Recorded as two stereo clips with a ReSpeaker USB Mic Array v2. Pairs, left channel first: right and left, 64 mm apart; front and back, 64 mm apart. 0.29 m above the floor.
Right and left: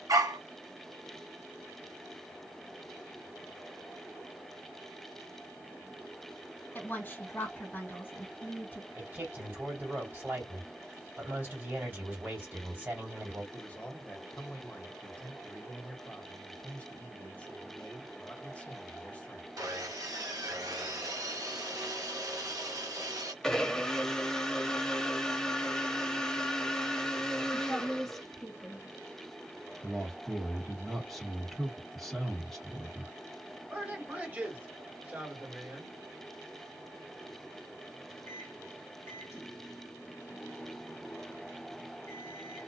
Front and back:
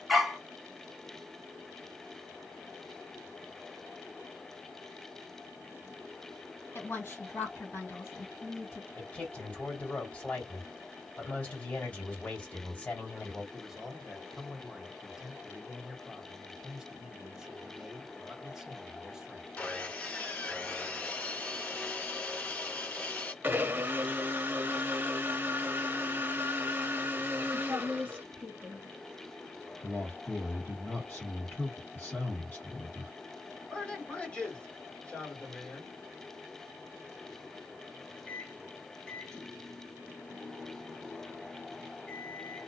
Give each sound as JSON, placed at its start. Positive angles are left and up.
{"t": 0.1, "sound": "a dog barking", "azimuth_deg": 90, "distance_m": 0.9}
{"t": 6.8, "sound": "a woman speaking", "azimuth_deg": -40, "distance_m": 1.9}
{"t": 8.9, "sound": "a man speaking", "azimuth_deg": 55, "distance_m": 1.9}
{"t": 13.5, "sound": "a man speaking", "azimuth_deg": -115, "distance_m": 1.1}
{"t": 19.6, "sound": "sawing", "azimuth_deg": 65, "distance_m": 1.1}
{"t": 23.4, "sound": "a blender", "azimuth_deg": -165, "distance_m": 0.6}
{"t": 27.5, "sound": "a woman speaking", "azimuth_deg": -175, "distance_m": 1.3}
{"t": 29.8, "sound": "a man speaking", "azimuth_deg": -5, "distance_m": 1.8}
{"t": 33.7, "sound": "a man speaking", "azimuth_deg": 55, "distance_m": 1.7}
{"t": 38.3, "sound": "a microwave", "azimuth_deg": -70, "distance_m": 1.6}